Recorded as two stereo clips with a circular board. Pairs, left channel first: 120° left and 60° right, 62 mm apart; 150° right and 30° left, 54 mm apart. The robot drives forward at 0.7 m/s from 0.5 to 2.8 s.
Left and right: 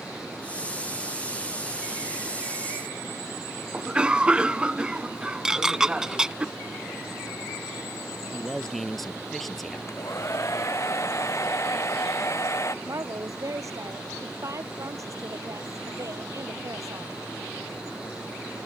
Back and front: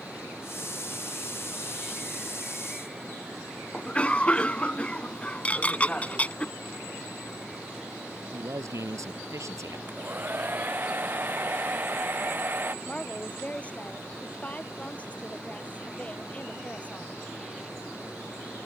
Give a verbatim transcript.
He was gaining some efficiency out there. Marvel was very stylish, with five flounces to the breast, veil, and a parasol.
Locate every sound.
3.7 s a cough: 115° right
5.5 s dishes clattering: 130° right
8.3 s a man speaking: 35° left
9.9 s a hair dryer: 85° left
12.8 s a woman speaking: 85° right